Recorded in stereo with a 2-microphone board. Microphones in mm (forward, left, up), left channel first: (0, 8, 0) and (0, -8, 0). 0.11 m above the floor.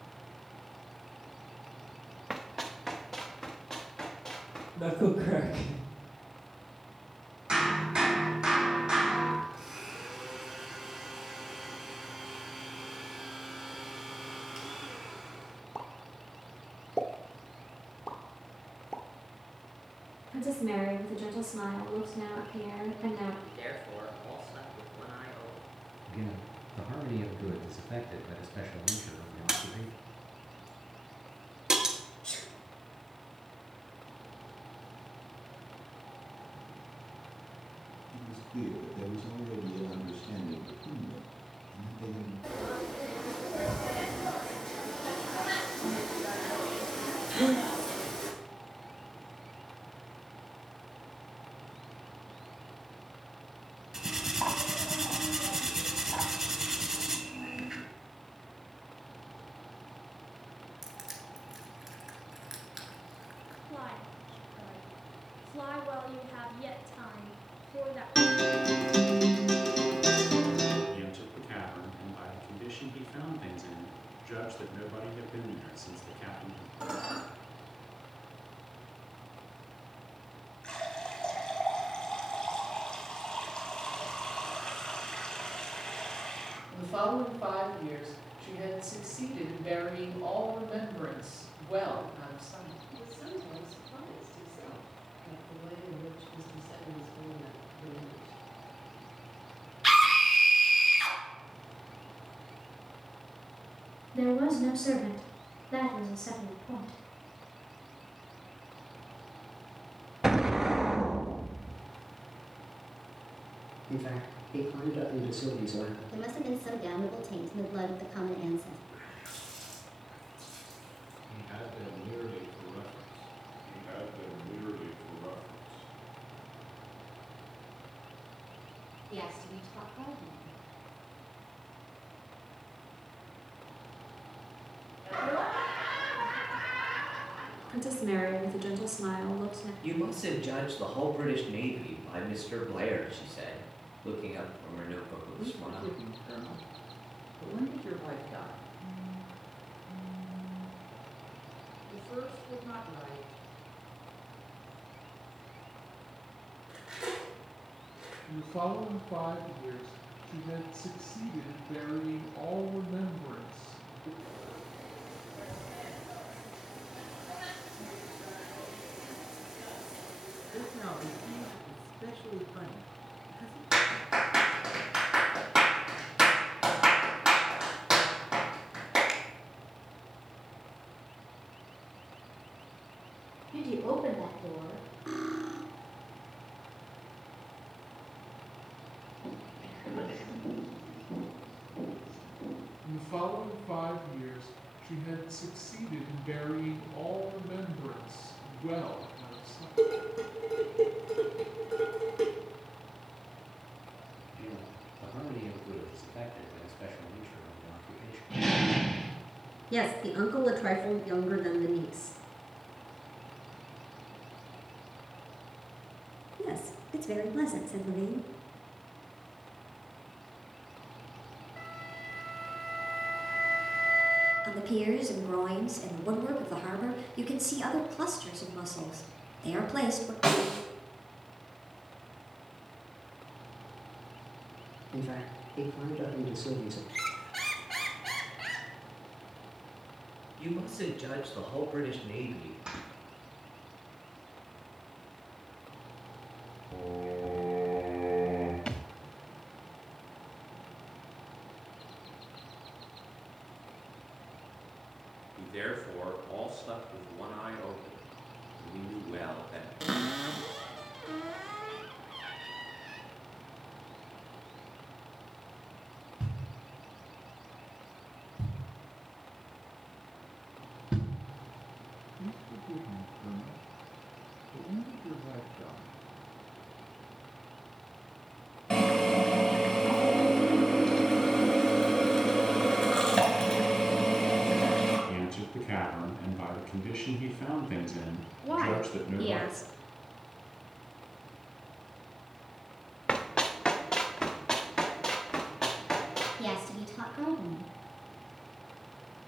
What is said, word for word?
Knuckle crack. Princess Mary, with a gentle smile, looked now at Pierre and now. Therefore, all slept with one eye open. Again, the harmony of good is affected by the special nature of the occupation. It was clear that there was already an understanding between them, and that they had. Fly while you have yet time, for that. He entered the cavern, and by the condition he found things in, judged that nobody had been there since the captain had. In the following five years, she had succeeded in burying all remembrance well out of sight. Was sometimes surprised himself at the way in which Mister Seton was going at the image. There was no servant. That was a settled point. In fact, he climbed up into Sylvie's lap. There must have been some damnable taint in the blood of the common ancestor. He had been merely for reference. He had been merely for reference. He asked to be taught by him. Princess Mary, with a gentle smile, looked at. You must have judged the whole British Navy by Mister Blair, she said, looking up from her notebook with a smile. But when did your wife die? The first was not right. In the following five years, she had succeeded in burying all remembrance. This now is especially funny because Did you open that door? In the following five years, she had succeeded in burying all remembrance well out of sight. The harmony of good is affected by the special nature of the occupation. Yes, the uncle a trifle younger than the niece. Yes, it's very pleasant, said Levine. On the piers and groins and woodwork of the harbor, you can see other clusters of mussels. They are placed where... In fact, he climbed up into Sylvie's. You must have judged the whole British Navy. Therefore, all slept with one eye open. We knew well that. Please forgive me, Colonel, but when did your wife die? The cavern, and by the condition he found things in, Why? judged that no he asked. He asked to be taught gardening.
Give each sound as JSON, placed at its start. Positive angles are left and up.
{"t": 2.3, "sound": "running footsteps", "side_deg": -10, "distance_m": 0.8}
{"t": 4.8, "sound": "a crack", "side_deg": 0, "distance_m": 2.5}
{"t": 7.5, "sound": "hammering", "side_deg": -65, "distance_m": 3.0}
{"t": 9.5, "sound": "a blender", "side_deg": -30, "distance_m": 2.5}
{"t": 15.8, "sound": "a pop", "side_deg": 60, "distance_m": 0.7}
{"t": 20.3, "sound": "a woman speaking", "side_deg": -10, "distance_m": 3.5}
{"t": 23.4, "sound": "a man speaking", "side_deg": -30, "distance_m": 1.3}
{"t": 26.1, "sound": "a man speaking", "side_deg": -30, "distance_m": 1.5}
{"t": 28.9, "sound": "a crack", "side_deg": -40, "distance_m": 1.0}
{"t": 32.2, "sound": "a sneeze", "side_deg": 55, "distance_m": 2.0}
{"t": 38.1, "sound": "a man speaking", "side_deg": 50, "distance_m": 3.0}
{"t": 42.4, "sound": "frying", "side_deg": 20, "distance_m": 4.0}
{"t": 47.3, "sound": "a gasp", "side_deg": -45, "distance_m": 1.1}
{"t": 53.9, "sound": "cutlery clinking", "side_deg": -35, "distance_m": 1.1}
{"t": 60.8, "sound": "crushing", "side_deg": -20, "distance_m": 1.3}
{"t": 63.7, "sound": "a woman speaking", "side_deg": -20, "distance_m": 1.4}
{"t": 68.2, "sound": "a guitar", "side_deg": 15, "distance_m": 1.6}
{"t": 70.9, "sound": "a man speaking", "side_deg": 5, "distance_m": 1.7}
{"t": 76.8, "sound": "dishes clattering", "side_deg": -55, "distance_m": 1.8}
{"t": 80.6, "sound": "a running tap", "side_deg": 60, "distance_m": 1.5}
{"t": 86.7, "sound": "a woman speaking", "side_deg": -55, "distance_m": 4.0}
{"t": 92.9, "sound": "a woman speaking", "side_deg": 50, "distance_m": 3.0}
{"t": 99.8, "sound": "a scream", "side_deg": -10, "distance_m": 1.5}
{"t": 104.1, "sound": "a woman speaking", "side_deg": 30, "distance_m": 1.6}
{"t": 110.2, "sound": "an explosion", "side_deg": -25, "distance_m": 0.7}
{"t": 113.9, "sound": "a man speaking", "side_deg": 15, "distance_m": 2.5}
{"t": 116.1, "sound": "a woman speaking", "side_deg": 20, "distance_m": 1.4}
{"t": 118.9, "sound": "a running tap", "side_deg": 20, "distance_m": 4.0}
{"t": 121.3, "sound": "a man speaking", "side_deg": -60, "distance_m": 3.5}
{"t": 123.7, "sound": "a man speaking", "side_deg": -45, "distance_m": 3.5}
{"t": 129.1, "sound": "a woman speaking", "side_deg": 30, "distance_m": 2.0}
{"t": 135.0, "sound": "laughter", "side_deg": 5, "distance_m": 4.0}
{"t": 137.7, "sound": "a woman speaking", "side_deg": -20, "distance_m": 1.1}
{"t": 139.8, "sound": "a man speaking", "side_deg": -20, "distance_m": 3.0}
{"t": 145.4, "sound": "a man speaking", "side_deg": 0, "distance_m": 3.5}
{"t": 148.8, "sound": "a phone buzzing", "side_deg": -45, "distance_m": 2.0}
{"t": 151.9, "sound": "a woman speaking", "side_deg": 15, "distance_m": 1.6}
{"t": 156.7, "sound": "cutlery clinking", "side_deg": -70, "distance_m": 2.5}
{"t": 158.3, "sound": "a woman speaking", "side_deg": 60, "distance_m": 2.5}
{"t": 164.2, "sound": "frying", "side_deg": -50, "distance_m": 2.0}
{"t": 170.5, "sound": "a man speaking", "side_deg": 5, "distance_m": 1.5}
{"t": 173.7, "sound": "a clap", "side_deg": -50, "distance_m": 4.0}
{"t": 179.1, "sound": "a finger snap", "side_deg": -20, "distance_m": 1.2}
{"t": 183.5, "sound": "a woman speaking", "side_deg": -50, "distance_m": 3.0}
{"t": 185.1, "sound": "cutlery clinking", "side_deg": -10, "distance_m": 0.7}
{"t": 189.2, "sound": "footsteps", "side_deg": 50, "distance_m": 0.5}
{"t": 192.8, "sound": "a woman speaking", "side_deg": 50, "distance_m": 2.5}
{"t": 199.8, "sound": "dishes clattering", "side_deg": -20, "distance_m": 3.0}
{"t": 204.3, "sound": "a man speaking", "side_deg": 15, "distance_m": 2.5}
{"t": 208.3, "sound": "a door slam", "side_deg": 15, "distance_m": 1.5}
{"t": 209.7, "sound": "a woman speaking", "side_deg": 30, "distance_m": 1.4}
{"t": 216.4, "sound": "a woman speaking", "side_deg": 25, "distance_m": 1.3}
{"t": 221.6, "sound": "a flute", "side_deg": 25, "distance_m": 1.5}
{"t": 224.4, "sound": "a woman speaking", "side_deg": -15, "distance_m": 1.5}
{"t": 230.2, "sound": "a snare drum", "side_deg": 25, "distance_m": 3.5}
{"t": 234.9, "sound": "a man speaking", "side_deg": -25, "distance_m": 2.5}
{"t": 236.9, "sound": "a squeak", "side_deg": 10, "distance_m": 0.9}
{"t": 240.4, "sound": "a man speaking", "side_deg": -30, "distance_m": 1.7}
{"t": 242.7, "sound": "snoring", "side_deg": -65, "distance_m": 3.0}
{"t": 246.7, "sound": "singing", "side_deg": -25, "distance_m": 1.1}
{"t": 248.7, "sound": "a thud", "side_deg": 60, "distance_m": 0.6}
{"t": 255.4, "sound": "a man speaking", "side_deg": -10, "distance_m": 1.8}
{"t": 259.8, "sound": "a cupboard door", "side_deg": -20, "distance_m": 0.6}
{"t": 266.2, "sound": "a thud", "side_deg": -70, "distance_m": 2.5}
{"t": 272.2, "sound": "a man speaking", "side_deg": 50, "distance_m": 2.0}
{"t": 278.7, "sound": "a drill", "side_deg": 35, "distance_m": 2.0}
{"t": 285.1, "sound": "a man speaking", "side_deg": 45, "distance_m": 1.9}
{"t": 288.4, "sound": "a woman speaking", "side_deg": -5, "distance_m": 1.2}
{"t": 293.1, "sound": "running footsteps", "side_deg": 75, "distance_m": 1.0}
{"t": 296.4, "sound": "a woman speaking", "side_deg": 5, "distance_m": 1.5}